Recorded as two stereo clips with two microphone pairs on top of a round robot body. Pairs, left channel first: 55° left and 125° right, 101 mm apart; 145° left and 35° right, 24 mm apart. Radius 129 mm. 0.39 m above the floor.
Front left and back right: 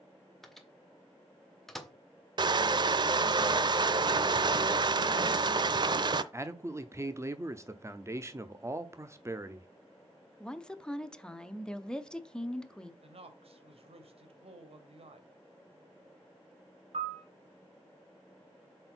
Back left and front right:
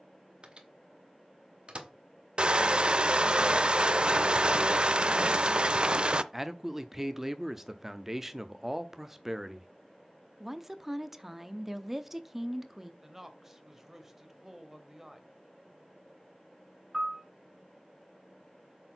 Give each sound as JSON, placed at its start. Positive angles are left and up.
{"t": 0.4, "sound": "a microwave", "azimuth_deg": -25, "distance_m": 1.6}
{"t": 2.4, "sound": "crushing", "azimuth_deg": -75, "distance_m": 0.6}
{"t": 6.3, "sound": "a man speaking", "azimuth_deg": -85, "distance_m": 0.9}
{"t": 10.4, "sound": "a woman speaking", "azimuth_deg": 30, "distance_m": 0.9}
{"t": 13.0, "sound": "a man speaking", "azimuth_deg": -105, "distance_m": 1.9}
{"t": 16.9, "sound": "a piano", "azimuth_deg": -105, "distance_m": 2.5}